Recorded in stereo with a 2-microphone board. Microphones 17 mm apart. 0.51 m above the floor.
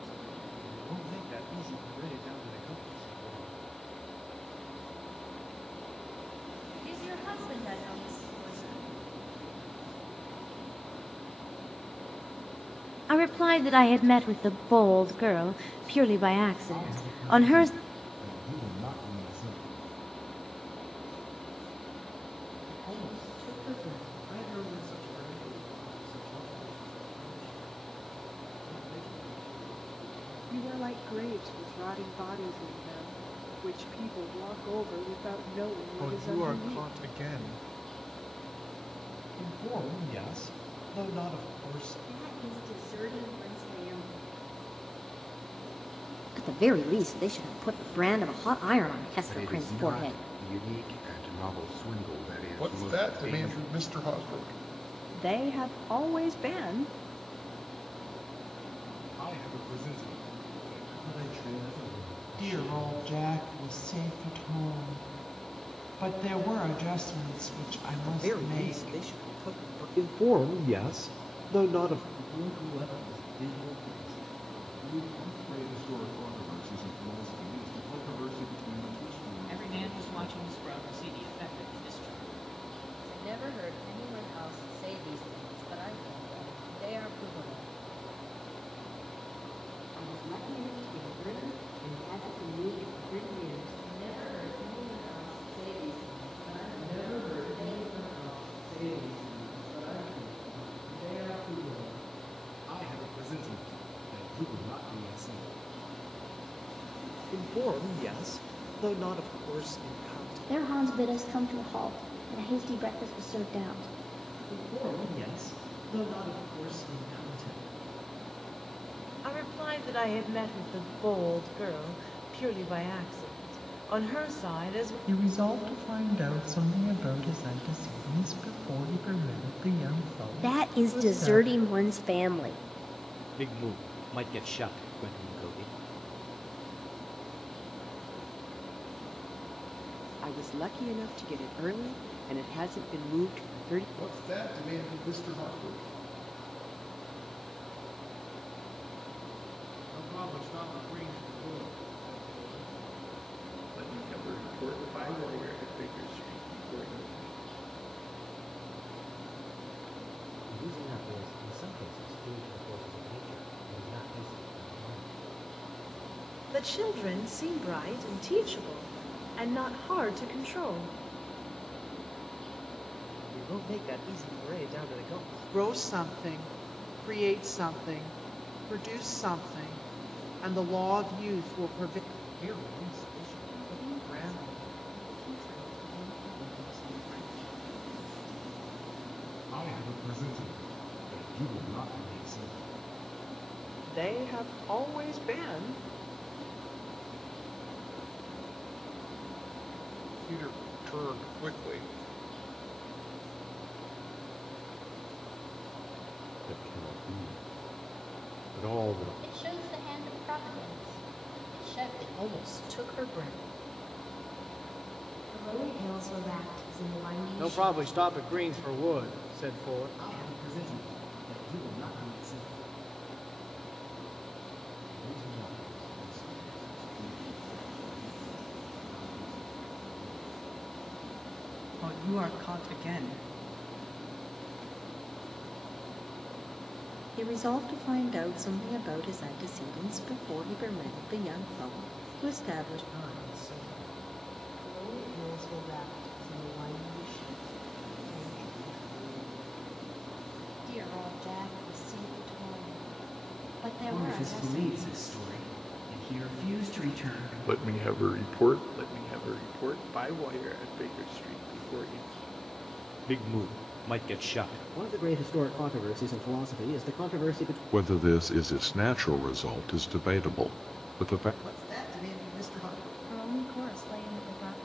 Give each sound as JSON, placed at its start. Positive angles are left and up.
{"t": 0.6, "sound": "a man speaking", "side_deg": -30, "distance_m": 3.0}
{"t": 6.8, "sound": "a woman speaking", "side_deg": -10, "distance_m": 4.0}
{"t": 13.1, "sound": "a woman speaking", "side_deg": 10, "distance_m": 0.7}
{"t": 16.7, "sound": "a man speaking", "side_deg": -55, "distance_m": 2.5}
{"t": 22.7, "sound": "a woman speaking", "side_deg": -15, "distance_m": 4.0}
{"t": 24.2, "sound": "a man speaking", "side_deg": 60, "distance_m": 6.5}
{"t": 30.5, "sound": "a woman speaking", "side_deg": -10, "distance_m": 1.1}
{"t": 36.0, "sound": "a man speaking", "side_deg": -50, "distance_m": 1.3}
{"t": 39.4, "sound": "a man speaking", "side_deg": 65, "distance_m": 3.0}
{"t": 42.1, "sound": "a woman speaking", "side_deg": -40, "distance_m": 6.5}
{"t": 46.4, "sound": "a woman speaking", "side_deg": 20, "distance_m": 0.9}
{"t": 49.3, "sound": "a man speaking", "side_deg": 30, "distance_m": 1.6}
{"t": 52.6, "sound": "a man speaking", "side_deg": -30, "distance_m": 2.5}
{"t": 55.1, "sound": "a woman speaking", "side_deg": -15, "distance_m": 0.9}
{"t": 59.2, "sound": "a man speaking", "side_deg": 60, "distance_m": 2.5}
{"t": 60.9, "sound": "a man speaking", "side_deg": -10, "distance_m": 6.0}
{"t": 62.4, "sound": "a woman speaking", "side_deg": 65, "distance_m": 3.5}
{"t": 67.9, "sound": "a woman speaking", "side_deg": -20, "distance_m": 1.9}
{"t": 70.0, "sound": "a man speaking", "side_deg": -25, "distance_m": 1.0}
{"t": 72.2, "sound": "a man speaking", "side_deg": -30, "distance_m": 6.5}
{"t": 75.2, "sound": "a man speaking", "side_deg": 70, "distance_m": 5.5}
{"t": 79.5, "sound": "a man speaking", "side_deg": 15, "distance_m": 4.5}
{"t": 83.1, "sound": "a woman speaking", "side_deg": -60, "distance_m": 3.0}
{"t": 90.0, "sound": "a woman speaking", "side_deg": 80, "distance_m": 4.5}
{"t": 93.8, "sound": "a woman speaking", "side_deg": 25, "distance_m": 8.0}
{"t": 96.7, "sound": "a woman speaking", "side_deg": 30, "distance_m": 9.5}
{"t": 102.7, "sound": "a man speaking", "side_deg": -20, "distance_m": 5.5}
{"t": 107.3, "sound": "a man speaking", "side_deg": 15, "distance_m": 1.4}
{"t": 110.5, "sound": "a woman speaking", "side_deg": -35, "distance_m": 1.5}
{"t": 114.5, "sound": "a man speaking", "side_deg": 30, "distance_m": 8.0}
{"t": 119.2, "sound": "a woman speaking", "side_deg": 20, "distance_m": 1.7}
{"t": 125.1, "sound": "a woman speaking", "side_deg": -70, "distance_m": 2.5}
{"t": 130.4, "sound": "a woman speaking", "side_deg": -5, "distance_m": 0.8}
{"t": 133.4, "sound": "a man speaking", "side_deg": 35, "distance_m": 1.1}
{"t": 140.2, "sound": "a woman speaking", "side_deg": -30, "distance_m": 0.7}
{"t": 144.0, "sound": "a man speaking", "side_deg": 60, "distance_m": 9.0}
{"t": 149.9, "sound": "a man speaking", "side_deg": 0, "distance_m": 7.0}
{"t": 153.8, "sound": "a man speaking", "side_deg": -25, "distance_m": 8.0}
{"t": 160.5, "sound": "a man speaking", "side_deg": -60, "distance_m": 1.8}
{"t": 166.5, "sound": "a woman speaking", "side_deg": -10, "distance_m": 1.8}
{"t": 173.2, "sound": "a man speaking", "side_deg": 40, "distance_m": 1.5}
{"t": 175.5, "sound": "a woman speaking", "side_deg": -15, "distance_m": 1.3}
{"t": 182.1, "sound": "a woman speaking", "side_deg": 15, "distance_m": 3.0}
{"t": 183.5, "sound": "a woman speaking", "side_deg": 10, "distance_m": 6.0}
{"t": 189.5, "sound": "a man speaking", "side_deg": 50, "distance_m": 5.5}
{"t": 193.9, "sound": "a woman speaking", "side_deg": 15, "distance_m": 1.6}
{"t": 200.3, "sound": "a man speaking", "side_deg": -45, "distance_m": 1.6}
{"t": 206.5, "sound": "a man speaking", "side_deg": 40, "distance_m": 1.1}
{"t": 209.2, "sound": "a woman speaking", "side_deg": -45, "distance_m": 4.0}
{"t": 212.0, "sound": "a woman speaking", "side_deg": -20, "distance_m": 2.5}
{"t": 215.3, "sound": "a woman speaking", "side_deg": 20, "distance_m": 6.5}
{"t": 217.4, "sound": "a man speaking", "side_deg": -40, "distance_m": 1.4}
{"t": 220.0, "sound": "a man speaking", "side_deg": -15, "distance_m": 8.0}
{"t": 224.9, "sound": "a man speaking", "side_deg": 35, "distance_m": 8.0}
{"t": 231.8, "sound": "a man speaking", "side_deg": -75, "distance_m": 3.0}
{"t": 237.2, "sound": "a woman speaking", "side_deg": -30, "distance_m": 1.6}
{"t": 242.9, "sound": "a man speaking", "side_deg": -40, "distance_m": 5.5}
{"t": 244.6, "sound": "a woman speaking", "side_deg": 70, "distance_m": 3.0}
{"t": 250.7, "sound": "a woman speaking", "side_deg": -50, "distance_m": 4.5}
{"t": 253.9, "sound": "a man speaking", "side_deg": 5, "distance_m": 5.0}
{"t": 257.5, "sound": "a man speaking", "side_deg": 45, "distance_m": 1.2}
{"t": 258.8, "sound": "a man speaking", "side_deg": 0, "distance_m": 1.0}
{"t": 263.1, "sound": "a man speaking", "side_deg": 5, "distance_m": 1.3}
{"t": 264.8, "sound": "a man speaking", "side_deg": 30, "distance_m": 1.2}
{"t": 267.7, "sound": "a man speaking", "side_deg": -5, "distance_m": 0.7}
{"t": 271.4, "sound": "a man speaking", "side_deg": 15, "distance_m": 5.5}
{"t": 273.1, "sound": "a woman speaking", "side_deg": 70, "distance_m": 2.5}